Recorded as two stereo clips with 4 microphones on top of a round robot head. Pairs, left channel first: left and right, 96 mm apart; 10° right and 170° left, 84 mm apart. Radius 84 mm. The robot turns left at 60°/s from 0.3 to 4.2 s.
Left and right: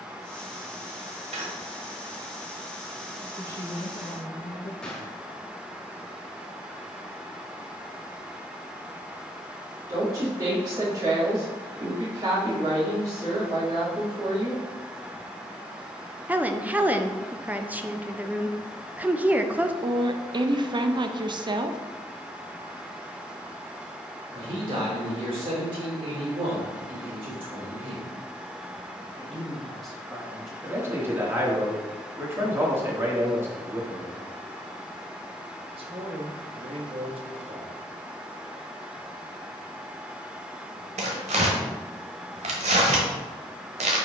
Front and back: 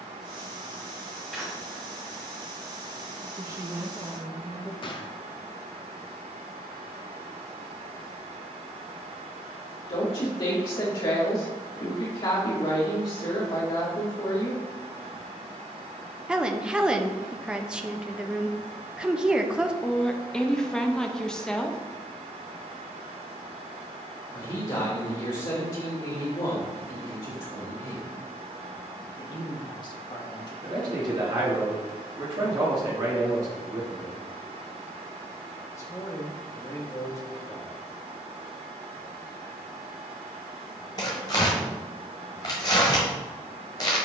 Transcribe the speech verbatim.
Don't you think, said Charles, you could copy writing, sir, if I got them for you? Helen, Helen, he cried as she entered the room. Come here, close. Or any friend like yourself? He died in the year seventeen eighty-one at the age of twenty-eight. The next day to the high road, where trains almost had right angles to the whipping wind. This morning, many roads were quiet.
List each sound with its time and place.
1.3 s a squeak: 100° right, 1.4 m; by 2.1 s 150° right, 1.4 m
3.3 s a woman speaking: 145° left, 0.8 m; by 4.7 s 95° left, 0.8 m
4.8 s a gunshot: 10° left, 0.9 m
9.9 s a woman speaking: 40° right, 3 m
16.3 s a woman speaking: 130° right, 0.6 m
19.8 s a woman speaking: 90° right, 0.6 m
24.3 s a man speaking: 55° right, 3 m
29.2 s a man speaking: 5° left, 1.8 m
30.6 s a man speaking: 155° right, 2 m
35.7 s a man speaking: 65° right, 1.3 m
41.0 s tearing paper: 70° right, 0.8 m